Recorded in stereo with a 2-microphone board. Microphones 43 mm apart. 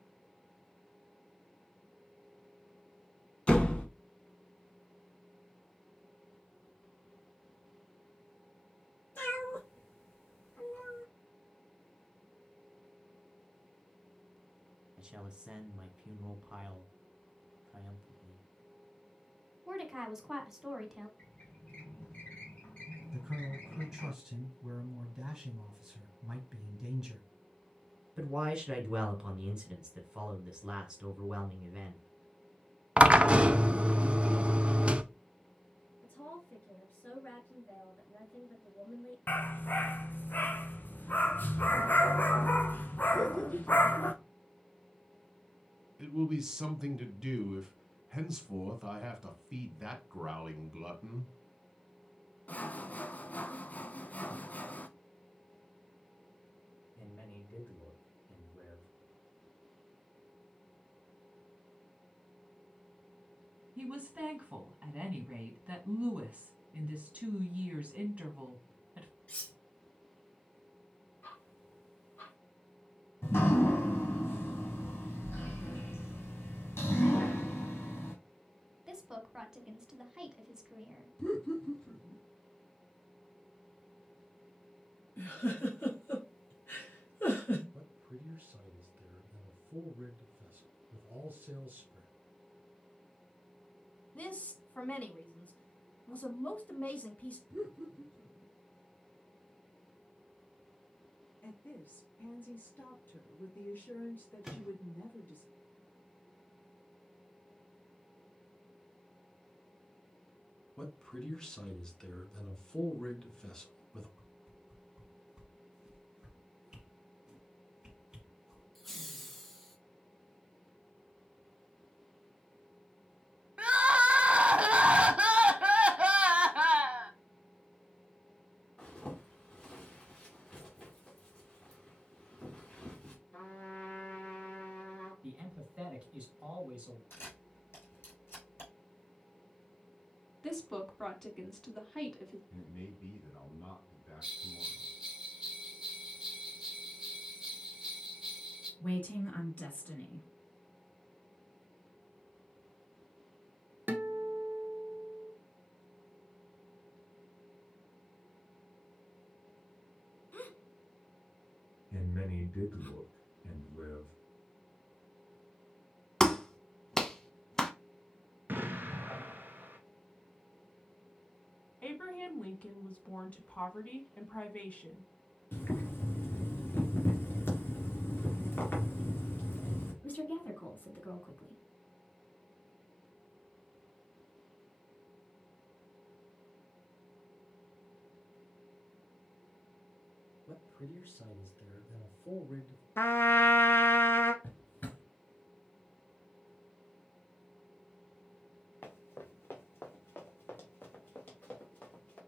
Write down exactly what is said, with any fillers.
I shall ascend my funeral pile triumphantly. Mordecai was quite a storyteller. The colonel could trust him where a more dashing officer might be in danger. But why should I dwell upon the incidents that followed this last overwhelming event? A tall figure, so wrapped in veil that nothing but the womanly... It will be something to do if henceforth I have to feed that growling glutton. And many did look and live. He was thankful, at any rate, that Lewis, in this two years' interval, had... This book brought Dickens to the height of his career. What prettier sight is there than a full-rigged vessel with all sails spread? This, for many reasons, was a most amazing piece. At this, Pansy stopped her with the assurance that she would never dis- What prettier sight is there than a full-rigged vessel with... The empathetic is always a... This book brought Dickens to the height of his... It may be that I'll not be back tomorrow. Waiting on destiny. And many did look and live. Abraham Lincoln was born to poverty and privation. Mister Gathercole, said the girl quickly. What prettier sight is there than a full-rigged...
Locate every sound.
3.5 s a door slam: 25° left (ahead or behind), 1.2 m
9.2 s a cat meowing: 50° left (ahead or behind), 2.5 m
15.0 s a man speaking: 25° right (ahead or behind), 1.2 m
19.7 s a woman speaking: 15° right (ahead or behind), 1.2 m
21.2 s a squeak: 35° left (ahead or behind), 3.5 m
23.1 s a man speaking: 15° right (ahead or behind), 2.5 m
28.2 s a man speaking: 25° right (ahead or behind), 1.7 m
33.0 s a drill: 35° right (ahead or behind), 0.5 m
36.0 s a woman speaking: 45° left (ahead or behind), 3 m
39.3 s a dog barking: 50° left (ahead or behind), 0.8 m
43.1 s laughter: 5° left (ahead or behind), 1.1 m
46.0 s a man speaking: 15° right (ahead or behind), 1.1 m
52.5 s sawing: 40° left (ahead or behind), 0.6 m
57.0 s a man speaking: 40° left (ahead or behind), 3.5 m
63.8 s a woman speaking: 35° right (ahead or behind), 2.0 m
69.3 s cutlery clinking: 30° left (ahead or behind), 1.7 m
71.2 s ticking: 65° left (ahead or behind), 2.5 m
73.2 s dripping: 80° left, 2.5 m
78.9 s a woman speaking: 20° right (ahead or behind), 1.1 m
81.2 s laughter: 15° left (ahead or behind), 1.6 m
85.2 s a giggle: 60° left (ahead or behind), 2.5 m
87.7 s a man speaking: 50° right (ahead or behind), 2.5 m
94.2 s a woman speaking: 35° left (ahead or behind), 1.1 m
97.5 s laughter: 15° right (ahead or behind), 1.5 m
101.4 s a woman speaking: 45° left (ahead or behind), 3 m
104.4 s a microwave: 15° right (ahead or behind), 1.3 m
110.8 s a man speaking: 10° left (ahead or behind), 1.5 m
114.2 s a whoosh: 15° right (ahead or behind), 1.5 m
118.8 s laughter: centre (ahead or behind), 1.2 m
123.6 s crying: 35° right (ahead or behind), 0.6 m
128.8 s a zipper: 25° left (ahead or behind), 2.5 m
133.3 s a trumpet: 30° left (ahead or behind), 3.5 m
135.2 s a man speaking: 30° right (ahead or behind), 2 m
137.1 s a camera shutter: 70° left (ahead or behind), 3.5 m
140.4 s a woman speaking: 5° left (ahead or behind), 1.4 m
142.5 s a man speaking: 50° left (ahead or behind), 2.5 m
144.2 s a bell: 20° right (ahead or behind), 1.4 m
148.8 s a woman speaking: 40° left (ahead or behind), 2.5 m
153.9 s a guitar: 60° right (ahead or behind), 1.0 m
160.3 s a gasp: 40° left (ahead or behind), 0.7 m
161.9 s a man speaking: 15° left (ahead or behind), 2.5 m
166.2 s a clap: 10° left (ahead or behind), 0.8 m
168.5 s an explosion: 60° right (ahead or behind), 0.9 m
171.8 s a woman speaking: 30° left (ahead or behind), 1.2 m
175.5 s boiling: 55° left (ahead or behind), 1.9 m
180.0 s a woman speaking: 40° left (ahead or behind), 1.8 m
190.5 s a man speaking: 55° left (ahead or behind), 2.5 m
193.0 s a trumpet: 70° left (ahead or behind), 0.6 m
194.4 s a drawer: 45° left (ahead or behind), 1.4 m
198.8 s running footsteps: 70° left (ahead or behind), 1.5 m; by 202.2 s 40° left (ahead or behind), 3 m